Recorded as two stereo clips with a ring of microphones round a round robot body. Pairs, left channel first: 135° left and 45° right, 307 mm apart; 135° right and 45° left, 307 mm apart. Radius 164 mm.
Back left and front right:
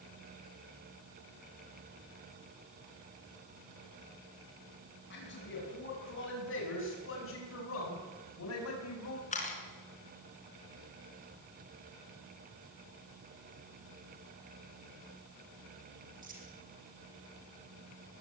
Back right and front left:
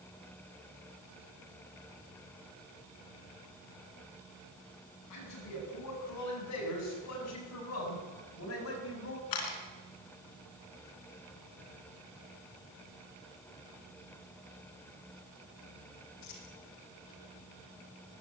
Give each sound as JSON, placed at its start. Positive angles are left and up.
{"t": 5.1, "sound": "a man speaking", "azimuth_deg": -170, "distance_m": 8.0}
{"t": 9.3, "sound": "a camera shutter", "azimuth_deg": -155, "distance_m": 4.0}
{"t": 16.2, "sound": "a dropped coin", "azimuth_deg": -110, "distance_m": 4.5}